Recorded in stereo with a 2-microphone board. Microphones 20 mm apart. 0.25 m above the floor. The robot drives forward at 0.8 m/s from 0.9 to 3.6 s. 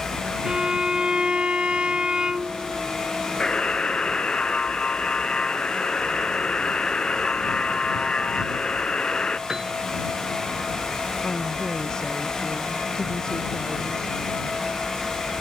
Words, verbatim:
I'm very sorry to, to be so proud.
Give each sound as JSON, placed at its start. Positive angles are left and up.
{"t": 0.5, "sound": "a violin", "side_deg": -40}
{"t": 3.4, "sound": "a buzzer", "side_deg": 40}
{"t": 9.5, "sound": "a piano", "side_deg": -30}
{"t": 11.2, "sound": "a woman speaking", "side_deg": 30}